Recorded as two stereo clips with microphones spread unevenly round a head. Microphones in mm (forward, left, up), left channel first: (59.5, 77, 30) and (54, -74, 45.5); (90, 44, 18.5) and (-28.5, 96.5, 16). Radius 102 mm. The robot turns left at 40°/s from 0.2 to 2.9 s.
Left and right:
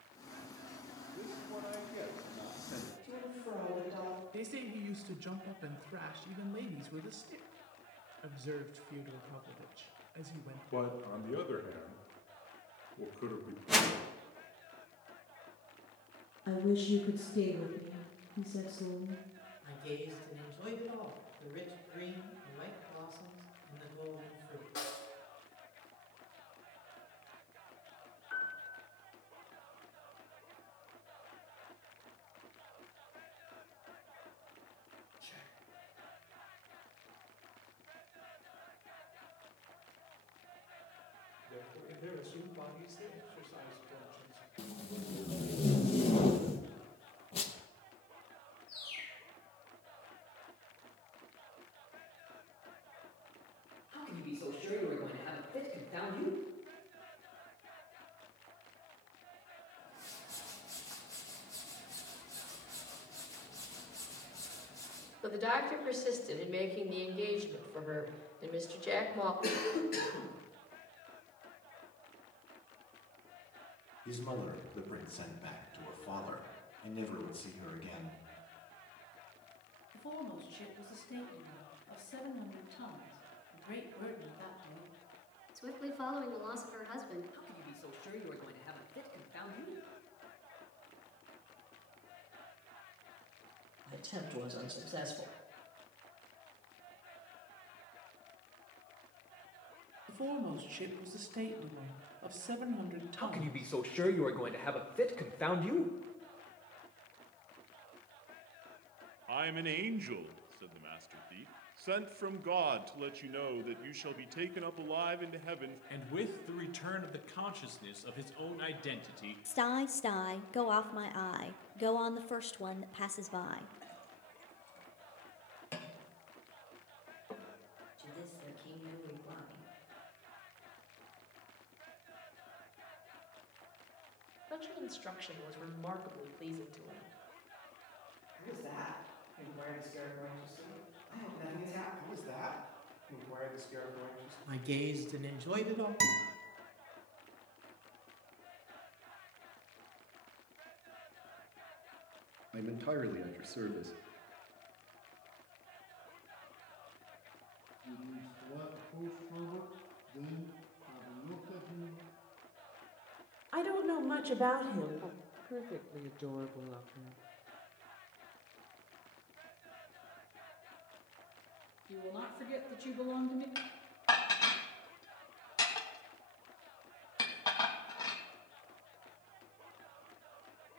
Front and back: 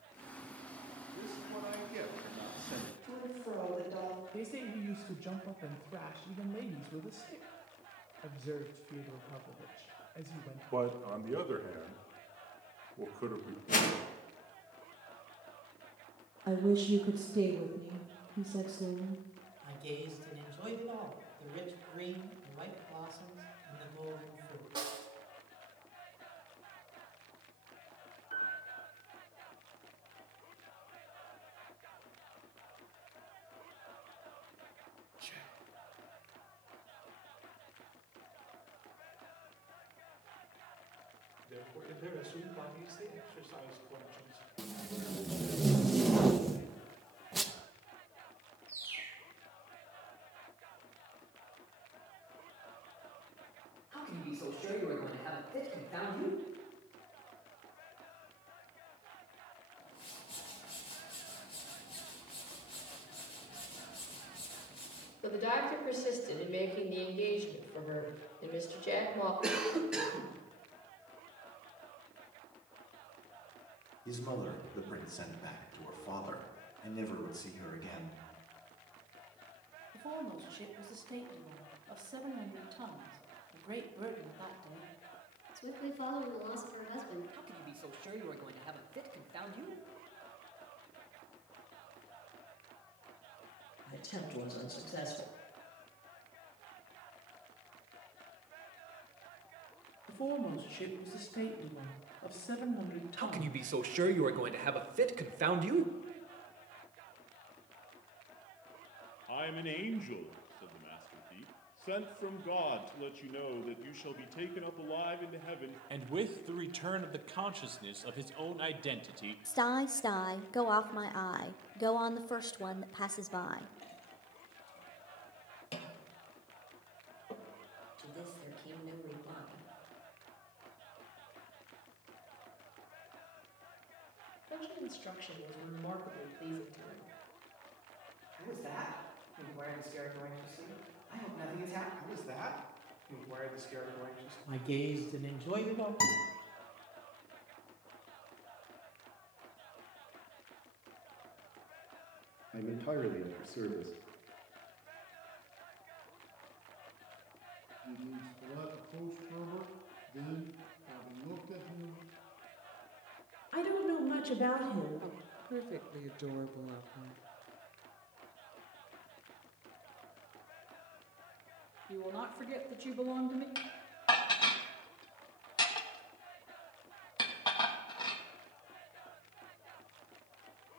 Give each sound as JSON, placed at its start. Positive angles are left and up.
{"t": 1.1, "sound": "a man speaking", "azimuth_deg": -165, "distance_m": 1.0}
{"t": 3.0, "sound": "a woman speaking", "azimuth_deg": 50, "distance_m": 5.5}
{"t": 4.3, "sound": "a woman speaking", "azimuth_deg": -105, "distance_m": 1.2}
{"t": 10.7, "sound": "a man speaking", "azimuth_deg": 90, "distance_m": 1.6}
{"t": 13.7, "sound": "a whoosh", "azimuth_deg": -5, "distance_m": 2.0}
{"t": 16.5, "sound": "a woman speaking", "azimuth_deg": 95, "distance_m": 1.6}
{"t": 19.6, "sound": "a man speaking", "azimuth_deg": 115, "distance_m": 4.0}
{"t": 24.8, "sound": "a snare drum", "azimuth_deg": 100, "distance_m": 2.0}
{"t": 28.3, "sound": "a piano", "azimuth_deg": 15, "distance_m": 7.0}
{"t": 35.2, "sound": "whispering", "azimuth_deg": 160, "distance_m": 1.1}
{"t": 41.5, "sound": "a man speaking", "azimuth_deg": 75, "distance_m": 4.0}
{"t": 44.6, "sound": "tape being pulled", "azimuth_deg": 65, "distance_m": 0.9}
{"t": 48.7, "sound": "a bird", "azimuth_deg": 85, "distance_m": 1.8}
{"t": 53.9, "sound": "a man speaking", "azimuth_deg": 60, "distance_m": 5.5}
{"t": 59.8, "sound": "a whoosh", "azimuth_deg": 20, "distance_m": 4.5}
{"t": 65.2, "sound": "a woman speaking", "azimuth_deg": 0, "distance_m": 4.0}
{"t": 69.4, "sound": "a cough", "azimuth_deg": 70, "distance_m": 3.0}
{"t": 74.0, "sound": "a man speaking", "azimuth_deg": 35, "distance_m": 3.5}
{"t": 79.9, "sound": "a woman speaking", "azimuth_deg": 100, "distance_m": 3.0}
{"t": 85.5, "sound": "a woman speaking", "azimuth_deg": 0, "distance_m": 5.0}
{"t": 87.3, "sound": "a man speaking", "azimuth_deg": 105, "distance_m": 1.5}
{"t": 93.9, "sound": "a man speaking", "azimuth_deg": -35, "distance_m": 1.7}
{"t": 100.1, "sound": "a woman speaking", "azimuth_deg": -60, "distance_m": 1.7}
{"t": 103.2, "sound": "a man speaking", "azimuth_deg": 175, "distance_m": 0.9}
{"t": 109.3, "sound": "a man speaking", "azimuth_deg": -70, "distance_m": 0.5}
{"t": 115.9, "sound": "a man speaking", "azimuth_deg": 105, "distance_m": 0.9}
{"t": 119.5, "sound": "a woman speaking", "azimuth_deg": 40, "distance_m": 0.7}
{"t": 123.8, "sound": "a clink", "azimuth_deg": 10, "distance_m": 1.7}
{"t": 128.0, "sound": "a woman speaking", "azimuth_deg": 105, "distance_m": 4.0}
{"t": 134.5, "sound": "a woman speaking", "azimuth_deg": -5, "distance_m": 2.5}
{"t": 138.4, "sound": "a man speaking", "azimuth_deg": 80, "distance_m": 4.0}
{"t": 142.0, "sound": "a man speaking", "azimuth_deg": 60, "distance_m": 6.0}
{"t": 144.5, "sound": "a man speaking", "azimuth_deg": -90, "distance_m": 1.0}
{"t": 146.0, "sound": "a guitar", "azimuth_deg": -85, "distance_m": 2.0}
{"t": 152.5, "sound": "a man speaking", "azimuth_deg": -80, "distance_m": 1.3}
{"t": 157.8, "sound": "a man speaking", "azimuth_deg": 135, "distance_m": 2.0}
{"t": 163.5, "sound": "a woman speaking", "azimuth_deg": -15, "distance_m": 2.0}
{"t": 165.0, "sound": "a woman speaking", "azimuth_deg": -175, "distance_m": 0.7}
{"t": 171.9, "sound": "a woman speaking", "azimuth_deg": 85, "distance_m": 2.5}
{"t": 173.6, "sound": "dishes clattering", "azimuth_deg": 25, "distance_m": 1.3}